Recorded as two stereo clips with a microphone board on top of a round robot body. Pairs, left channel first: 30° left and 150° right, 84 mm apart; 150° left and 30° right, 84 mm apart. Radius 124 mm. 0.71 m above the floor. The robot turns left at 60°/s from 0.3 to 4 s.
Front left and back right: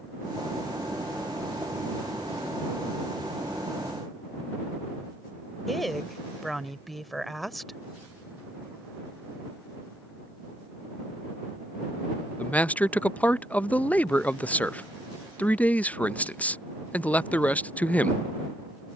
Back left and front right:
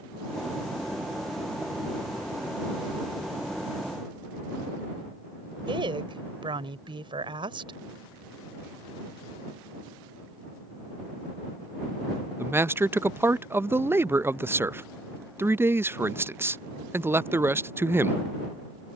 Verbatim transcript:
Big? Brownie Beaver asked. The master took a part of the labor of the serf, three days for instance, and left the rest to him.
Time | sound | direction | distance
5.7 | a woman speaking | 60° right | ?
12.4 | a man speaking | 20° right | ?